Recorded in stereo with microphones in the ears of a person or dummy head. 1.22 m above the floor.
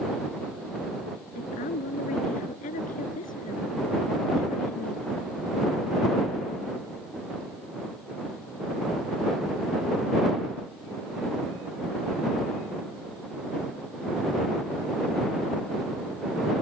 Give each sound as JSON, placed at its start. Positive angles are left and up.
{"t": 1.4, "sound": "a woman speaking", "side_deg": 45}